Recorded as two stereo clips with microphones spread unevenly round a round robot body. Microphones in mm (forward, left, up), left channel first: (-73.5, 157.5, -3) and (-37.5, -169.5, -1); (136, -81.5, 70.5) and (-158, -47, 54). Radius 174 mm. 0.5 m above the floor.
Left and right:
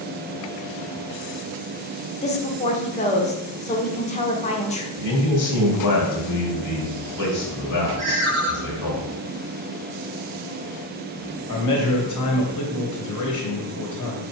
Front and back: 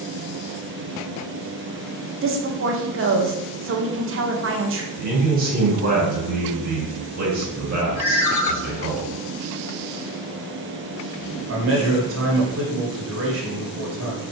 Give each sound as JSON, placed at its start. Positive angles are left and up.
{"t": 2.2, "sound": "a woman speaking", "azimuth_deg": 160, "distance_m": 1.2}
{"t": 5.0, "sound": "a man speaking", "azimuth_deg": 115, "distance_m": 3.0}
{"t": 8.0, "sound": "a ringtone", "azimuth_deg": -30, "distance_m": 1.8}
{"t": 11.5, "sound": "a man speaking", "azimuth_deg": 130, "distance_m": 2.5}